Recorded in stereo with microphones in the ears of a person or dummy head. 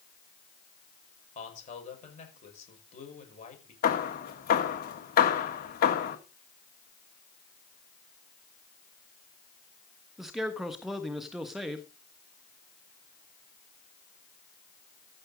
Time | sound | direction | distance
1.4 | a man speaking | 35° left (ahead or behind) | 6 m
3.8 | hammering | 50° left (ahead or behind) | 1.6 m
10.2 | a man speaking | centre (ahead or behind) | 1.5 m